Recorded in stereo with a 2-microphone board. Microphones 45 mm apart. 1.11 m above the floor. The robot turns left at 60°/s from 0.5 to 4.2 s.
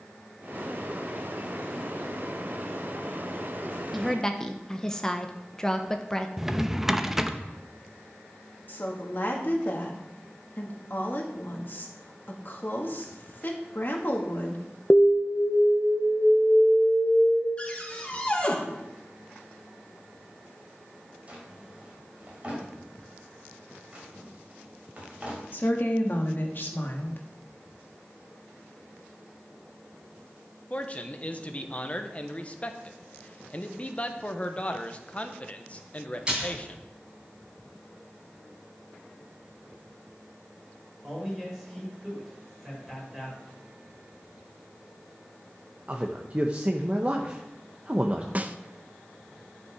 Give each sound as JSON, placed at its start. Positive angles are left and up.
{"t": 3.9, "sound": "a woman speaking", "side_deg": 0, "distance_m": 0.7}
{"t": 6.4, "sound": "a drawer", "side_deg": -10, "distance_m": 0.6}
{"t": 8.7, "sound": "a woman speaking", "side_deg": 50, "distance_m": 1.8}
{"t": 14.9, "sound": "an alarm", "side_deg": 20, "distance_m": 1.2}
{"t": 17.6, "sound": "a cupboard door", "side_deg": 30, "distance_m": 1.4}
{"t": 21.3, "sound": "a drawer", "side_deg": -30, "distance_m": 2.5}
{"t": 25.5, "sound": "a woman speaking", "side_deg": 50, "distance_m": 1.5}
{"t": 30.7, "sound": "a man speaking", "side_deg": 30, "distance_m": 0.9}
{"t": 36.3, "sound": "a splash", "side_deg": -20, "distance_m": 4.5}
{"t": 41.0, "sound": "a man speaking", "side_deg": -10, "distance_m": 4.5}
{"t": 45.9, "sound": "a man speaking", "side_deg": -30, "distance_m": 0.7}
{"t": 48.4, "sound": "a snare drum", "side_deg": -35, "distance_m": 0.5}